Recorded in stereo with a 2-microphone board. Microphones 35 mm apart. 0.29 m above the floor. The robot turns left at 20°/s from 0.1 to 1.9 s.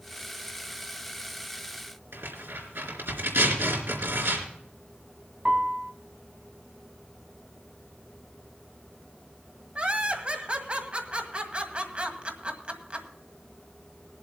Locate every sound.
2.1 s tearing paper: 75° right (ahead or behind), 3.5 m
5.5 s a piano: 15° right (ahead or behind), 2 m
9.8 s laughter: 30° right (ahead or behind), 1.8 m